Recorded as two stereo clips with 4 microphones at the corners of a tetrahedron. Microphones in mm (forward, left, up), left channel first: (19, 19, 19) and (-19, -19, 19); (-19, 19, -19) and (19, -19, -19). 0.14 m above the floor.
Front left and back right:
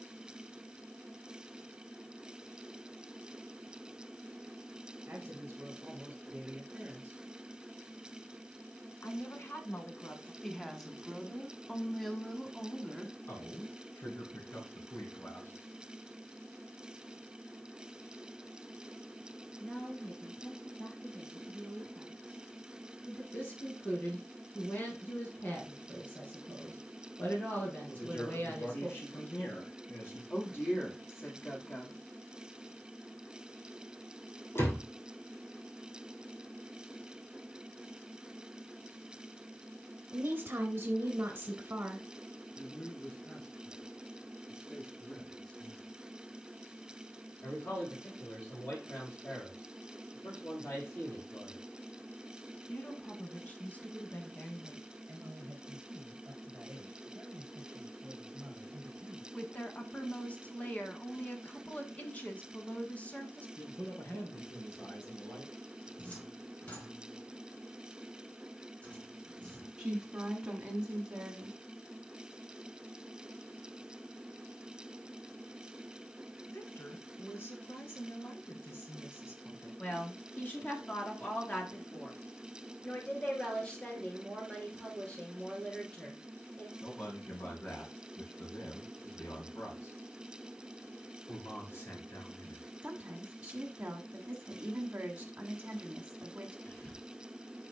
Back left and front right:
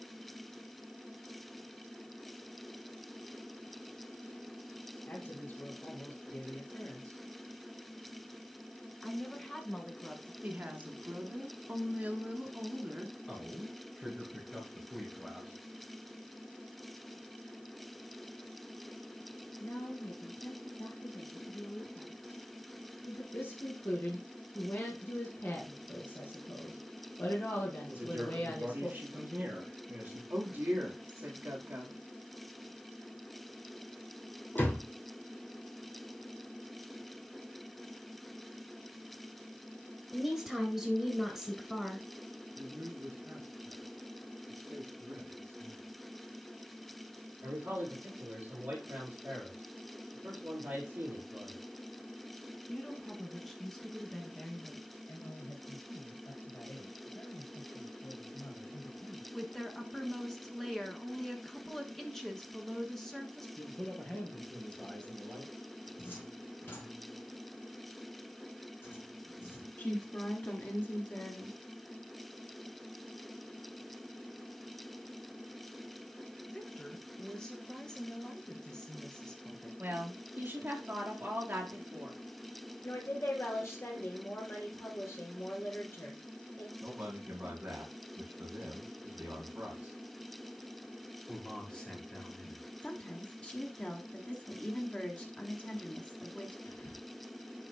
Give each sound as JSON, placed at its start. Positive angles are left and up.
{"t": 5.1, "sound": "a man speaking", "azimuth_deg": 165, "distance_m": 4.0}
{"t": 9.0, "sound": "a woman speaking", "azimuth_deg": 60, "distance_m": 1.5}
{"t": 10.4, "sound": "a woman speaking", "azimuth_deg": -35, "distance_m": 1.2}
{"t": 13.3, "sound": "a man speaking", "azimuth_deg": 55, "distance_m": 2.5}
{"t": 19.6, "sound": "a woman speaking", "azimuth_deg": 125, "distance_m": 1.9}
{"t": 23.3, "sound": "a woman speaking", "azimuth_deg": 95, "distance_m": 2.5}
{"t": 27.9, "sound": "a man speaking", "azimuth_deg": 10, "distance_m": 3.5}
{"t": 30.3, "sound": "a woman speaking", "azimuth_deg": 10, "distance_m": 5.0}
{"t": 34.5, "sound": "a door slam", "azimuth_deg": 85, "distance_m": 2.5}
{"t": 40.1, "sound": "a woman speaking", "azimuth_deg": -135, "distance_m": 1.3}
{"t": 42.6, "sound": "a man speaking", "azimuth_deg": -20, "distance_m": 5.5}
{"t": 47.4, "sound": "a man speaking", "azimuth_deg": 10, "distance_m": 5.5}
{"t": 52.7, "sound": "a woman speaking", "azimuth_deg": 55, "distance_m": 1.3}
{"t": 55.1, "sound": "a man speaking", "azimuth_deg": 160, "distance_m": 4.5}
{"t": 59.3, "sound": "a woman speaking", "azimuth_deg": 55, "distance_m": 1.3}
{"t": 63.6, "sound": "a man speaking", "azimuth_deg": 70, "distance_m": 2.5}
{"t": 65.9, "sound": "a cupboard door", "azimuth_deg": 105, "distance_m": 3.5}
{"t": 69.8, "sound": "a woman speaking", "azimuth_deg": 160, "distance_m": 1.9}
{"t": 76.5, "sound": "a woman speaking", "azimuth_deg": 60, "distance_m": 2.0}
{"t": 79.8, "sound": "a woman speaking", "azimuth_deg": -5, "distance_m": 2.5}
{"t": 82.8, "sound": "a woman speaking", "azimuth_deg": 110, "distance_m": 3.0}
{"t": 86.8, "sound": "a man speaking", "azimuth_deg": 20, "distance_m": 5.0}
{"t": 91.3, "sound": "a man speaking", "azimuth_deg": 60, "distance_m": 3.0}
{"t": 92.8, "sound": "a woman speaking", "azimuth_deg": 180, "distance_m": 1.3}
{"t": 96.7, "sound": "whispering", "azimuth_deg": 110, "distance_m": 2.0}